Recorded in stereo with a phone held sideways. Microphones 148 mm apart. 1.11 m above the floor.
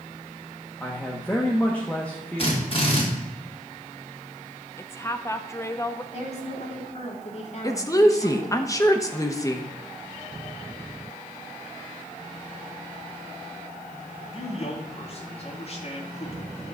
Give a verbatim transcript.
I have very much less feeling. It's half after eight already. There's nobody home to be found. It's Lucy. I'm sure it's Lucy. You young persons understand cooking.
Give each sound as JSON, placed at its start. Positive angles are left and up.
{"t": 0.8, "sound": "a man speaking", "side_deg": 10, "distance_m": 1.1}
{"t": 2.4, "sound": "a drill", "side_deg": 40, "distance_m": 3.0}
{"t": 4.8, "sound": "a woman speaking", "side_deg": 20, "distance_m": 0.8}
{"t": 6.1, "sound": "a woman speaking", "side_deg": 45, "distance_m": 3.0}
{"t": 7.6, "sound": "a woman speaking", "side_deg": 20, "distance_m": 1.0}
{"t": 14.3, "sound": "a man speaking", "side_deg": 45, "distance_m": 2.5}